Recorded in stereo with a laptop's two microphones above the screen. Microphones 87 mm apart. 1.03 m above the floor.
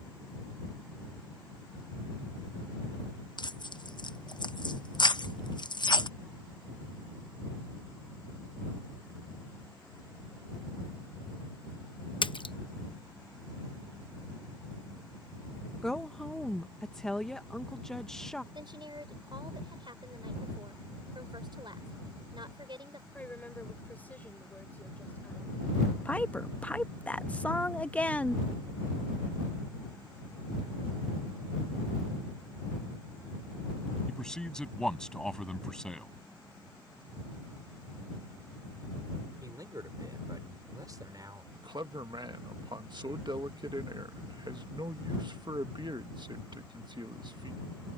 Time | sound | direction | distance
3.4 | tearing paper | 60° left (ahead or behind) | ?
12.2 | a splash | 70° left (ahead or behind) | ?
15.8 | a woman speaking | 5° left (ahead or behind) | ?
18.5 | a woman speaking | 65° right (ahead or behind) | ?
23.1 | a woman speaking | 20° left (ahead or behind) | ?
26.1 | a woman speaking | 15° left (ahead or behind) | ?
34.1 | a man speaking | 5° left (ahead or behind) | ?
39.4 | a man speaking | 45° right (ahead or behind) | ?
41.5 | a man speaking | 60° right (ahead or behind) | ?